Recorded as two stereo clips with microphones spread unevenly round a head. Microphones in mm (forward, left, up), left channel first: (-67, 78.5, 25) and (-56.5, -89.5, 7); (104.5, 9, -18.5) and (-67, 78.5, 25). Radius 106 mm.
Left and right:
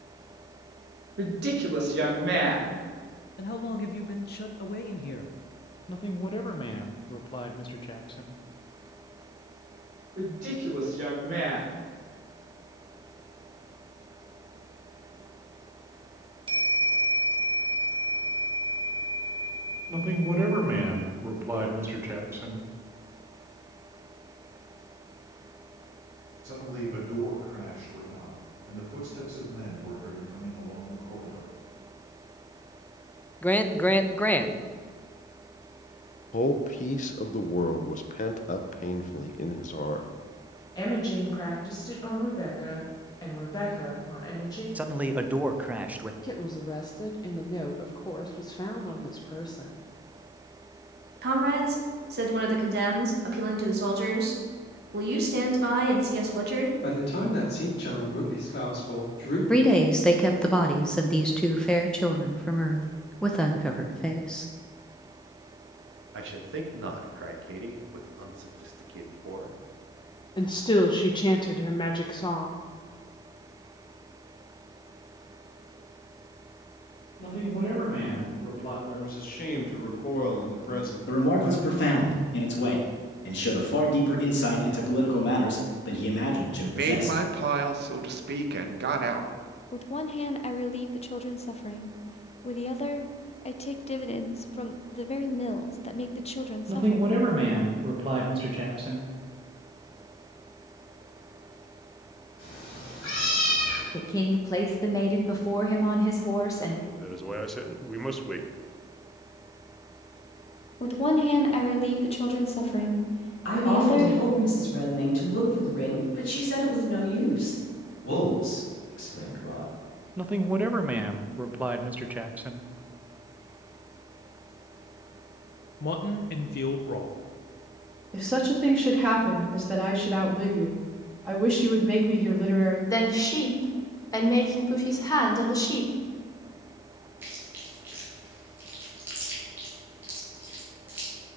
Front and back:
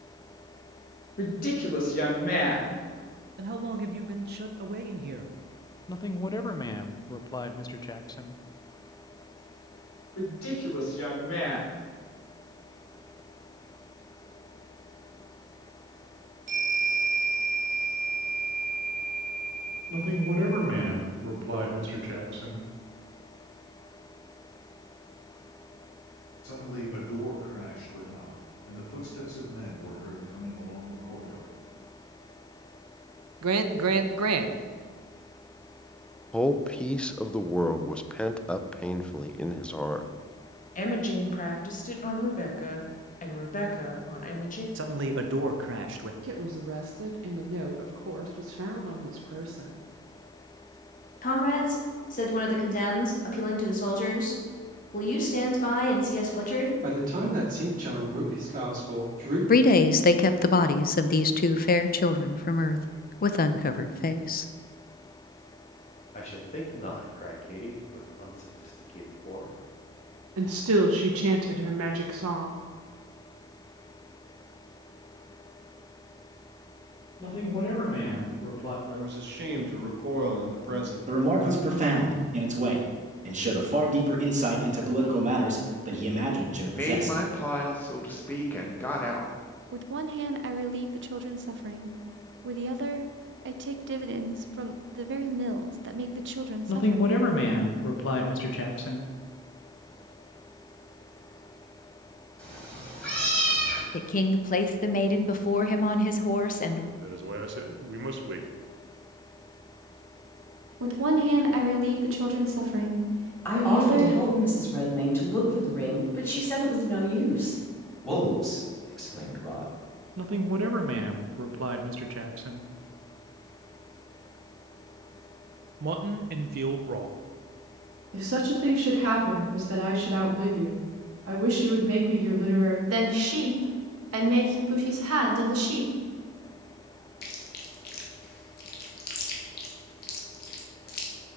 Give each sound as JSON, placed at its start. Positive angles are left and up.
{"t": 1.2, "sound": "a woman speaking", "azimuth_deg": -65, "distance_m": 1.7}
{"t": 3.4, "sound": "a man speaking", "azimuth_deg": 120, "distance_m": 0.7}
{"t": 5.9, "sound": "a man speaking", "azimuth_deg": 30, "distance_m": 0.6}
{"t": 10.2, "sound": "a woman speaking", "azimuth_deg": -30, "distance_m": 3.0}
{"t": 16.5, "sound": "a bell", "azimuth_deg": -145, "distance_m": 3.0}
{"t": 19.9, "sound": "a man speaking", "azimuth_deg": -160, "distance_m": 2.0}
{"t": 26.4, "sound": "a man speaking", "azimuth_deg": -30, "distance_m": 2.5}
{"t": 33.4, "sound": "a man speaking", "azimuth_deg": 175, "distance_m": 0.7}
{"t": 36.3, "sound": "a man speaking", "azimuth_deg": 50, "distance_m": 0.6}
{"t": 40.8, "sound": "a woman speaking", "azimuth_deg": 20, "distance_m": 1.7}
{"t": 44.8, "sound": "a man speaking", "azimuth_deg": -165, "distance_m": 0.9}
{"t": 46.2, "sound": "a woman speaking", "azimuth_deg": 160, "distance_m": 0.8}
{"t": 51.2, "sound": "a woman speaking", "azimuth_deg": -65, "distance_m": 1.7}
{"t": 56.8, "sound": "a man speaking", "azimuth_deg": 115, "distance_m": 2.0}
{"t": 59.5, "sound": "a woman speaking", "azimuth_deg": 5, "distance_m": 0.7}
{"t": 66.1, "sound": "a man speaking", "azimuth_deg": -85, "distance_m": 1.1}
{"t": 70.4, "sound": "a woman speaking", "azimuth_deg": 160, "distance_m": 0.7}
{"t": 77.2, "sound": "a man speaking", "azimuth_deg": 35, "distance_m": 3.5}
{"t": 78.8, "sound": "a man speaking", "azimuth_deg": 125, "distance_m": 1.7}
{"t": 81.1, "sound": "a man speaking", "azimuth_deg": 105, "distance_m": 2.0}
{"t": 86.8, "sound": "a woman speaking", "azimuth_deg": -100, "distance_m": 1.0}
{"t": 89.7, "sound": "a woman speaking", "azimuth_deg": 145, "distance_m": 0.8}
{"t": 96.7, "sound": "a man speaking", "azimuth_deg": -20, "distance_m": 1.1}
{"t": 102.4, "sound": "a cat meowing", "azimuth_deg": 65, "distance_m": 3.5}
{"t": 103.9, "sound": "a woman speaking", "azimuth_deg": 15, "distance_m": 0.9}
{"t": 107.0, "sound": "a man speaking", "azimuth_deg": -175, "distance_m": 1.0}
{"t": 110.8, "sound": "a woman speaking", "azimuth_deg": 150, "distance_m": 1.7}
{"t": 113.5, "sound": "a woman speaking", "azimuth_deg": 55, "distance_m": 3.5}
{"t": 118.0, "sound": "a man speaking", "azimuth_deg": 65, "distance_m": 3.5}
{"t": 120.2, "sound": "a man speaking", "azimuth_deg": -165, "distance_m": 0.9}
{"t": 125.8, "sound": "a man speaking", "azimuth_deg": 115, "distance_m": 0.6}
{"t": 128.1, "sound": "a woman speaking", "azimuth_deg": -165, "distance_m": 1.7}
{"t": 132.9, "sound": "a woman speaking", "azimuth_deg": 165, "distance_m": 1.8}
{"t": 137.2, "sound": "chewing", "azimuth_deg": -10, "distance_m": 1.6}